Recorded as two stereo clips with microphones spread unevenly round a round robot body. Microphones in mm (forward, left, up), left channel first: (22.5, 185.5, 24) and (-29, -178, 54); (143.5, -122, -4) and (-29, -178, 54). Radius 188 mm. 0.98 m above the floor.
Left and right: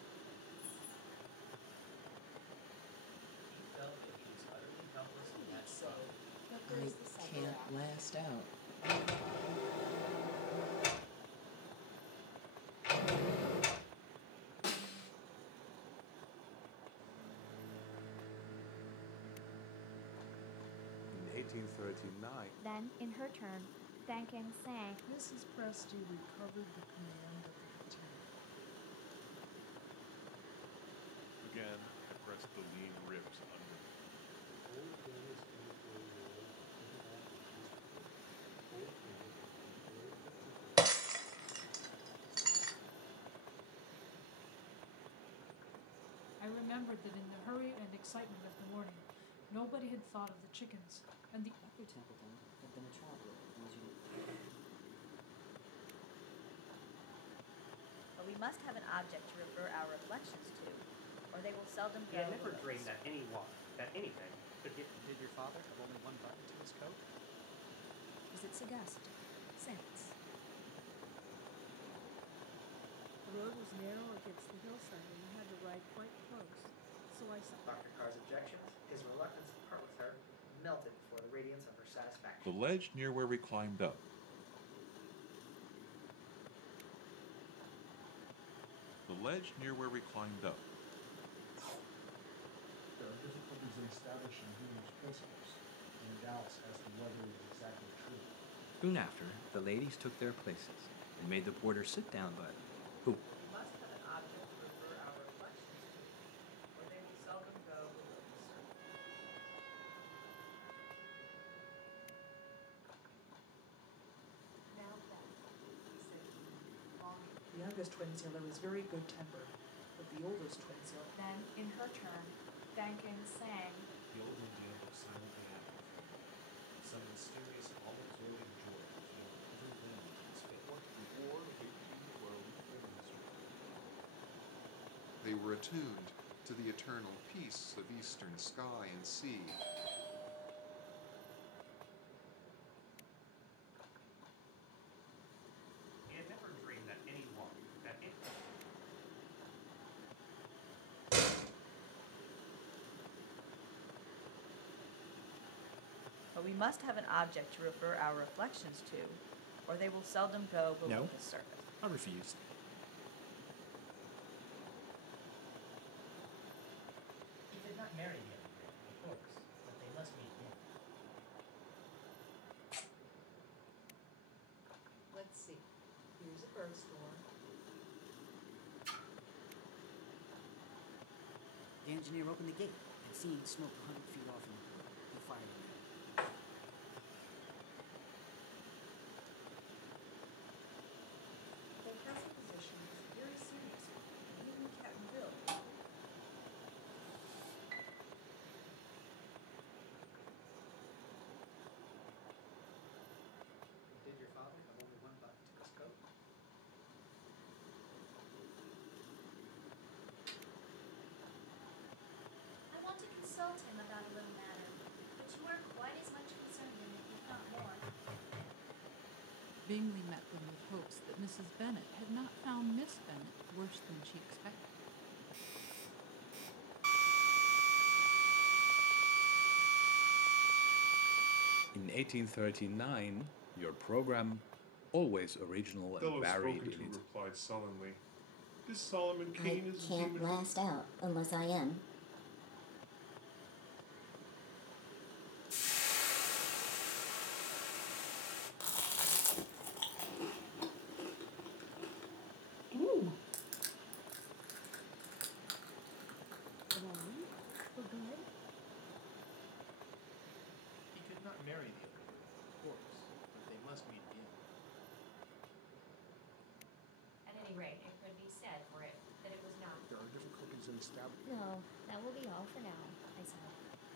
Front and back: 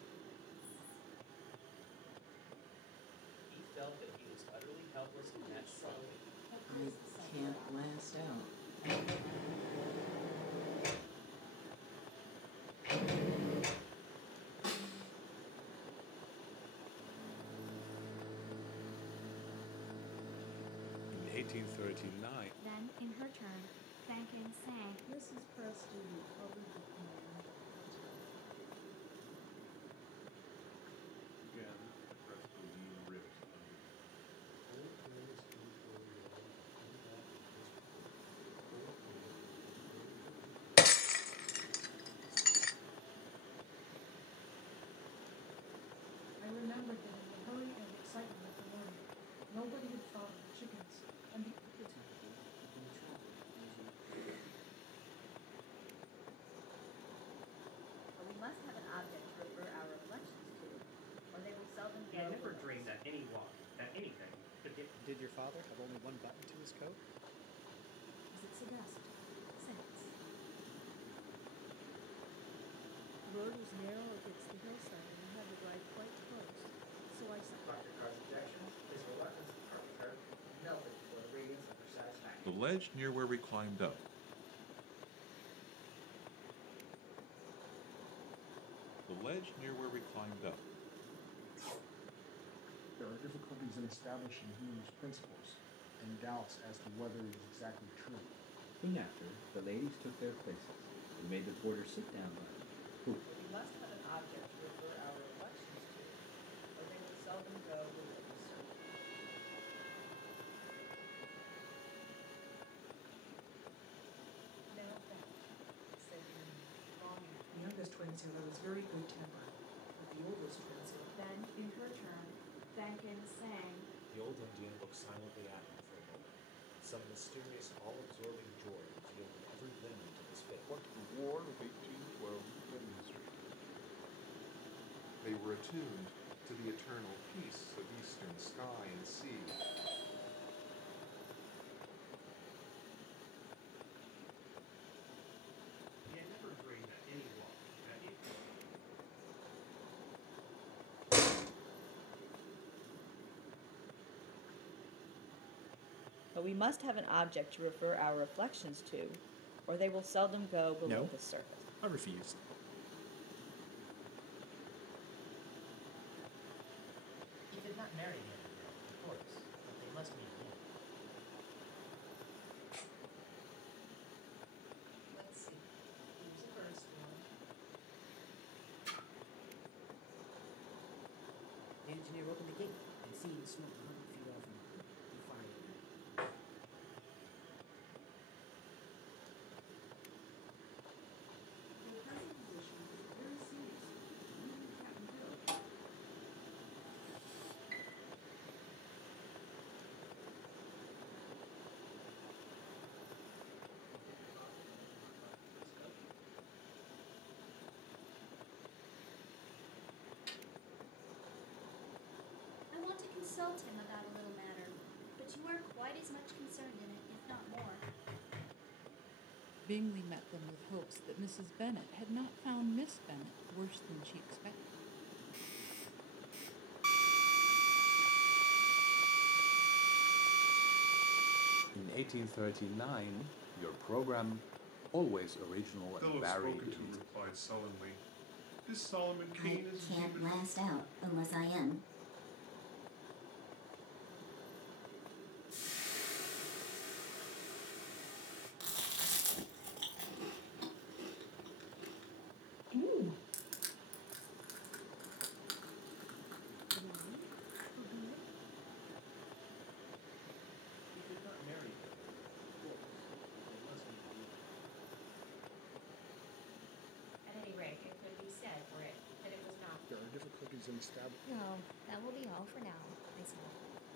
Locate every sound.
0.6 s keys jangling: 105° left, 3 m
3.5 s a man speaking: 115° right, 5 m
5.2 s a woman speaking: 110° left, 2 m
6.7 s a woman speaking: 145° left, 1.0 m
8.8 s a sliding door: 90° left, 2 m
14.6 s a snare drum: 145° left, 3 m
17.0 s a microwave: 90° right, 0.6 m
21.1 s a man speaking: 5° left, 0.5 m
22.6 s a woman speaking: 175° left, 0.6 m
25.1 s a woman speaking: 105° left, 0.8 m
31.4 s a man speaking: 90° left, 0.7 m
34.5 s a man speaking: straight behind, 2.5 m
40.8 s breaking glass: 25° right, 0.9 m
46.4 s a woman speaking: 110° left, 1.4 m
51.6 s a man speaking: 155° left, 1.8 m
54.0 s a drawer: 150° right, 1.9 m
58.2 s a woman speaking: 95° left, 1.0 m
62.1 s a man speaking: 165° left, 1.9 m
64.9 s a man speaking: 110° right, 0.8 m
68.3 s a woman speaking: 145° left, 0.7 m
73.3 s a woman speaking: 145° right, 0.6 m
77.7 s a man speaking: 135° left, 3.5 m
82.5 s a man speaking: 165° right, 0.5 m
89.1 s a man speaking: 40° left, 0.5 m
91.6 s tape being pulled: 135° right, 3.5 m
93.0 s a man speaking: 70° right, 1.7 m
98.8 s a man speaking: 125° left, 0.6 m
103.3 s a woman speaking: 125° right, 4.5 m
108.7 s a trumpet: 120° right, 4.5 m
114.7 s a woman speaking: 125° right, 4.5 m
117.5 s a woman speaking: 170° left, 1.9 m
121.1 s a woman speaking: 120° left, 2.5 m
124.1 s a man speaking: 105° right, 3.5 m
130.7 s a man speaking: 60° right, 1.1 m
135.2 s a man speaking: 75° left, 1.0 m
139.5 s a doorbell: 135° right, 4 m
146.1 s a man speaking: 85° left, 3 m
148.2 s a gunshot: 170° left, 2.5 m
151.1 s a door slam: 85° right, 1.9 m
156.3 s a woman speaking: 95° right, 0.8 m
160.8 s a man speaking: 150° right, 0.6 m
167.5 s a man speaking: 90° right, 4.5 m
172.7 s tearing paper: 120° left, 2.5 m
175.1 s a woman speaking: 175° left, 3 m
178.8 s a splash: 165° right, 3 m
181.8 s a man speaking: 50° left, 0.8 m
186.2 s a door slam: 110° left, 2 m
191.8 s a woman speaking: 85° left, 3 m
195.5 s a thud: 115° right, 3.5 m
197.7 s a piano: 115° right, 1.2 m
203.9 s a man speaking: 135° left, 3 m
210.3 s a snare drum: 125° right, 4 m
212.7 s a woman speaking: 120° right, 2.5 m
217.3 s knocking: 155° right, 3.5 m
219.7 s a woman speaking: 120° right, 0.5 m
225.3 s a doorbell: 130° right, 3.5 m
226.8 s a drill: 110° right, 4.5 m
231.7 s a man speaking: 35° left, 0.5 m
236.0 s a man speaking: 170° right, 1.8 m
239.4 s a woman speaking: 160° left, 1.6 m
245.5 s frying: 95° left, 1.2 m
248.6 s chewing: 165° left, 1.3 m
253.3 s crushing: 160° right, 1.8 m
256.7 s a woman speaking: 170° left, 0.7 m
260.9 s a man speaking: 120° left, 1.5 m
267.3 s a woman speaking: 140° right, 4 m
269.9 s a man speaking: 120° right, 0.7 m
271.3 s a woman speaking: 15° left, 0.9 m